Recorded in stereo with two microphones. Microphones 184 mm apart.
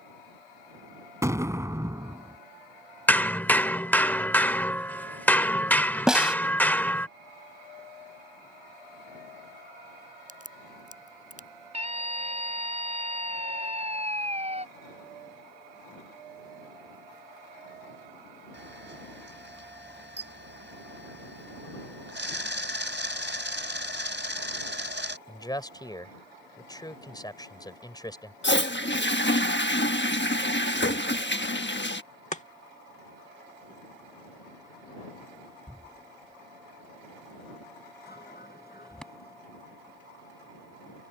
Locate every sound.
1.2 s an explosion: 15° right (ahead or behind)
3.1 s hammering: 10° left (ahead or behind)
6.1 s a snare drum: 5° right (ahead or behind)
10.3 s a crack: 45° right (ahead or behind)
11.7 s a scream: 35° right (ahead or behind)
18.5 s a camera shutter: 80° right
25.3 s a man speaking: 20° left (ahead or behind)
28.4 s a toilet flushing: 80° left
32.3 s chopping: 40° left (ahead or behind)
35.7 s a thud: 5° left (ahead or behind)
38.0 s a sliding door: 60° left (ahead or behind)